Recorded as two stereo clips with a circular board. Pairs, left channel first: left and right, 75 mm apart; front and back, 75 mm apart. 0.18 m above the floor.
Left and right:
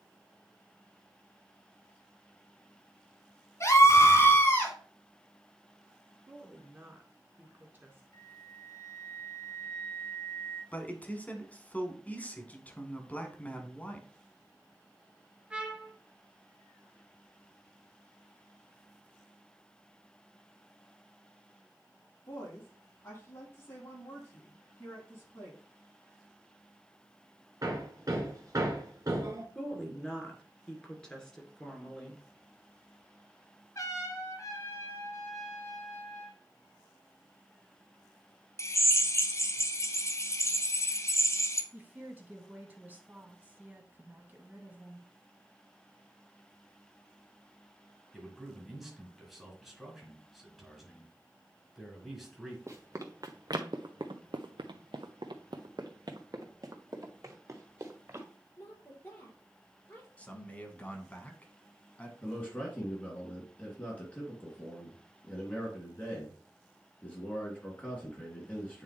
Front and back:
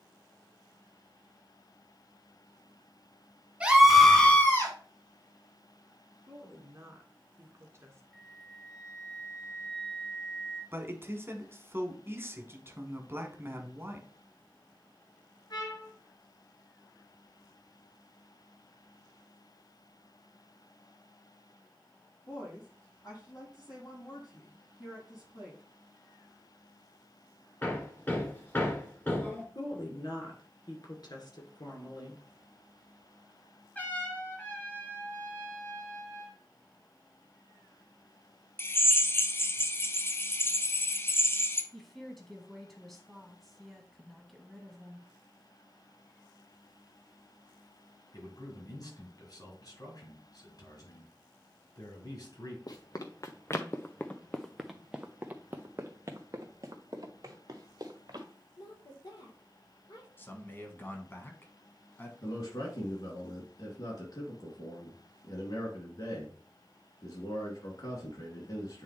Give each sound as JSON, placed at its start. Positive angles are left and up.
{"t": 3.6, "sound": "a scream", "azimuth_deg": 110, "distance_m": 1.9}
{"t": 6.3, "sound": "a woman speaking", "azimuth_deg": -140, "distance_m": 2.0}
{"t": 8.1, "sound": "a flute", "azimuth_deg": 85, "distance_m": 2.5}
{"t": 10.7, "sound": "a man speaking", "azimuth_deg": 145, "distance_m": 1.3}
{"t": 15.5, "sound": "a trumpet", "azimuth_deg": -15, "distance_m": 2.0}
{"t": 22.3, "sound": "a woman speaking", "azimuth_deg": 35, "distance_m": 5.0}
{"t": 27.6, "sound": "hammering", "azimuth_deg": -60, "distance_m": 2.0}
{"t": 29.6, "sound": "a woman speaking", "azimuth_deg": 15, "distance_m": 2.5}
{"t": 33.8, "sound": "a trumpet", "azimuth_deg": 60, "distance_m": 2.0}
{"t": 38.6, "sound": "a drill", "azimuth_deg": 50, "distance_m": 0.8}
{"t": 41.7, "sound": "a woman speaking", "azimuth_deg": -80, "distance_m": 1.4}
{"t": 48.1, "sound": "a man speaking", "azimuth_deg": 0, "distance_m": 2.5}
{"t": 52.7, "sound": "running footsteps", "azimuth_deg": -35, "distance_m": 1.2}
{"t": 58.6, "sound": "a woman speaking", "azimuth_deg": 30, "distance_m": 3.0}
{"t": 60.2, "sound": "a man speaking", "azimuth_deg": 35, "distance_m": 1.3}
{"t": 62.2, "sound": "a man speaking", "azimuth_deg": 25, "distance_m": 2.5}